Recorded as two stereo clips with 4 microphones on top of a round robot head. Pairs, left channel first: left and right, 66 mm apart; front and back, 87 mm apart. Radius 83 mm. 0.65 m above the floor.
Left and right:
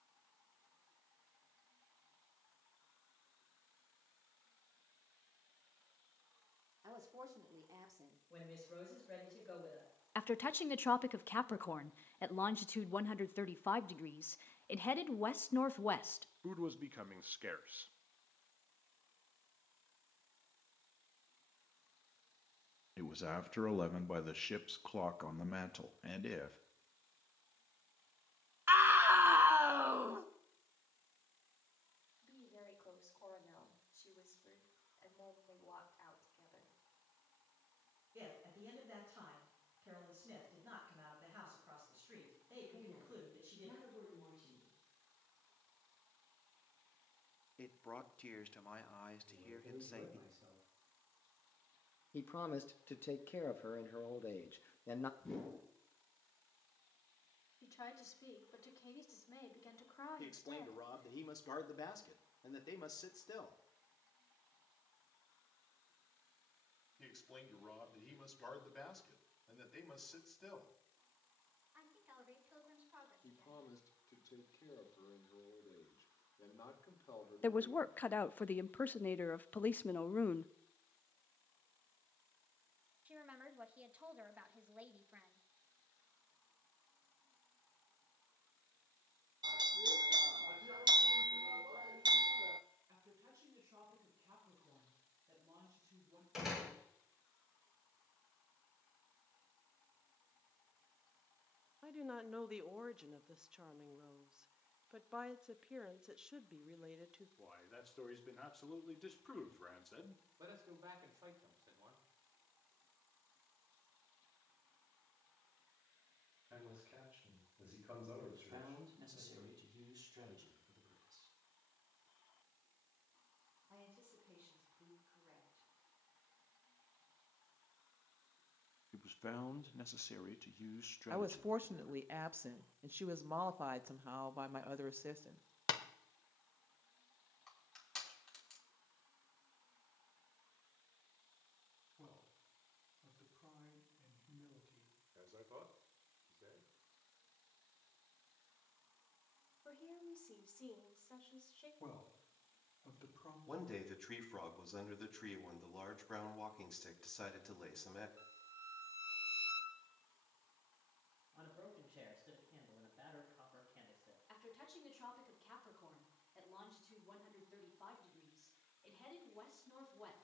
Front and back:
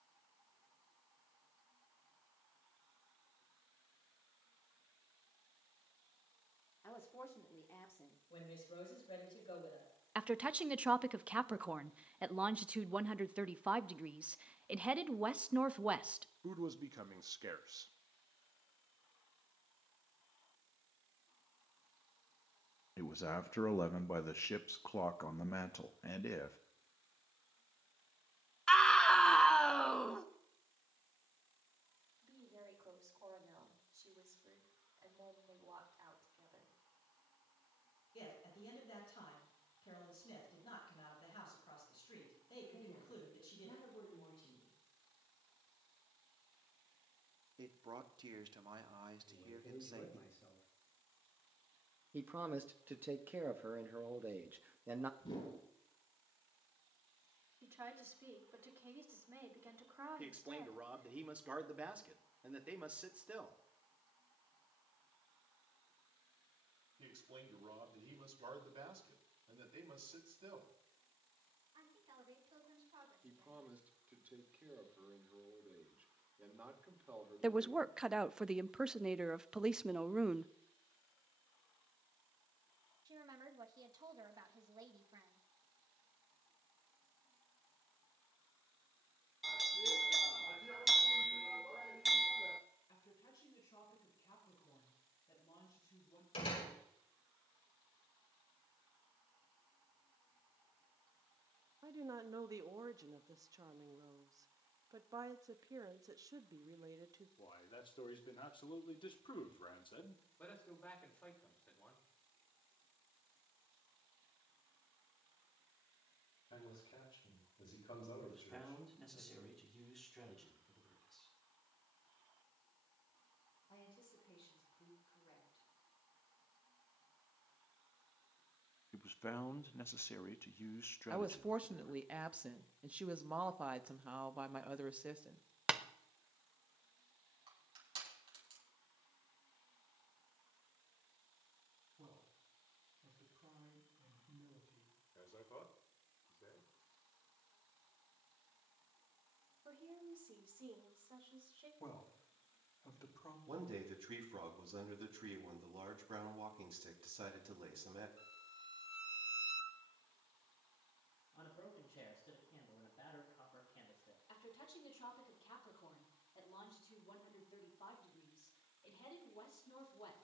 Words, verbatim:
When Miss Rose is ready to go with us. After touching the Tropic of Capricorn at longitude one hundred thirty-five degrees, it headed west-northwest. Food was becoming scarce. It was after eleven by the ship's clock on the mantel, and if... Ow! Be very close, Coronel, she whispered, and then they walked out together. If, at the end of that time, Carolyn Smith did not come out of the house across the street, they could hey, conclude that she didn't... Have a word of martini. It brought tears to my eyes to hear him say... He promised to take care of her in her old age, and not... He tried to speak, but to Katie's dismay began to cry He explained instead. to Rob that he must guard the basket, and that they must sit still. He explained to Rob that he must guard the basket, and that they must sit still. I think I'll read Pilgrim's Progress. He promised to take care of her in her old age, and not compel her... There was work cut out for the impersonator of Policeman O'Roon. She remembered what he had told her about his lady friend. After touching the Tropic of Capricorn at longitude one... I do not know the origin of this charming rose, but by its appearance it should be related to... Why, that story's been absolutely disproved, Rand said. Let us go back and fight them, said one. I must catch him as he comes out of stretch. Found necessary to use strategy for the purpose. My anticipations proved correct. It was found necessary to use strategy. I was fortunately absent, and she was mollified somehow by my other assistant. Well, of the pride and humility. As I thought. Say. For here we see scenes such as Shakespeare. Well, of the pro... One day the tree frog was under the tree when the large brown walking stick decided to lay some eggs. On a broken chair stood a candle in a battered copper candlestick. After touching the Tropic of Capricorn at longitude one hundred thirty-five degrees, it headed west-northwest.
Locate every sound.
6.8 s a woman speaking: 60° right, 1.8 m
8.3 s a woman speaking: 5° left, 8 m
10.2 s a woman speaking: 115° left, 0.7 m
16.4 s a man speaking: 150° right, 0.8 m
23.0 s a man speaking: 10° left, 0.6 m
28.7 s a scream: 75° right, 1.2 m
32.2 s a woman speaking: 140° left, 4 m
38.1 s a man speaking: 30° right, 9 m
42.7 s a woman speaking: 15° right, 7.5 m
47.6 s a man speaking: 155° left, 1.3 m
49.2 s a man speaking: 60° right, 4.5 m
52.1 s a man speaking: 125° left, 1.0 m
55.2 s a whoosh: 5° left, 6.5 m
57.6 s a woman speaking: 125° left, 3.5 m
60.2 s a man speaking: 105° left, 1.6 m
67.0 s a man speaking: 175° left, 4.5 m
71.7 s a woman speaking: 155° right, 6.5 m
73.2 s a man speaking: 110° left, 2.5 m
77.4 s a woman speaking: 105° left, 0.6 m
83.0 s a woman speaking: 155° right, 1.8 m
89.4 s a bell: 90° right, 0.7 m
92.9 s a woman speaking: 45° right, 8 m
96.3 s a door slam: 5° right, 7 m
101.8 s a woman speaking: 165° right, 0.9 m
107.4 s a man speaking: 5° left, 1.6 m
110.4 s a man speaking: 70° right, 3 m
116.5 s a man speaking: 25° right, 9.5 m
118.2 s a man speaking: 90° right, 5 m
123.7 s a woman speaking: 25° right, 7.5 m
128.9 s a man speaking: 55° left, 0.8 m
131.1 s a woman speaking: 115° right, 0.8 m
135.7 s tapping: 100° left, 0.7 m
137.5 s crushing: 170° left, 5.5 m
142.0 s a man speaking: 170° right, 4.5 m
145.2 s a man speaking: 55° right, 2.5 m
149.7 s a woman speaking: 160° left, 2.5 m
151.8 s a man speaking: 45° left, 3.5 m
153.5 s a man speaking: 170° left, 3.5 m
158.2 s a violin: 130° right, 3 m
161.3 s a man speaking: 20° right, 4 m
164.3 s a woman speaking: straight ahead, 4.5 m